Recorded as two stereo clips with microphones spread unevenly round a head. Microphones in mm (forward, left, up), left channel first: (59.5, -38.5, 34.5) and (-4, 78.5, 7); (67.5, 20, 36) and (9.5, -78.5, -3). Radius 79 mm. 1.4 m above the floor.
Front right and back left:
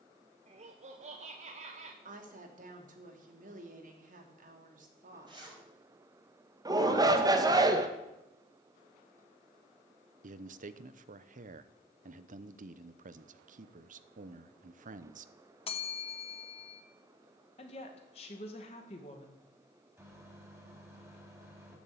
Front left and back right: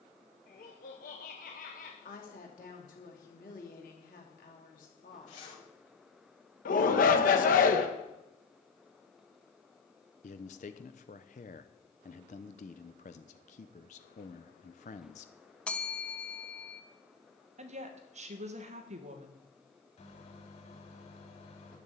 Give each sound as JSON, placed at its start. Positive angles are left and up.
{"t": 0.5, "sound": "laughter", "azimuth_deg": 95, "distance_m": 1.2}
{"t": 2.0, "sound": "a woman speaking", "azimuth_deg": 95, "distance_m": 2.5}
{"t": 5.3, "sound": "a zipper", "azimuth_deg": 60, "distance_m": 5.5}
{"t": 6.7, "sound": "a shout", "azimuth_deg": 60, "distance_m": 2.0}
{"t": 10.2, "sound": "a man speaking", "azimuth_deg": 105, "distance_m": 0.8}
{"t": 15.7, "sound": "a bell", "azimuth_deg": -20, "distance_m": 1.3}
{"t": 17.6, "sound": "a woman speaking", "azimuth_deg": -115, "distance_m": 1.8}
{"t": 20.0, "sound": "a microwave", "azimuth_deg": 45, "distance_m": 6.5}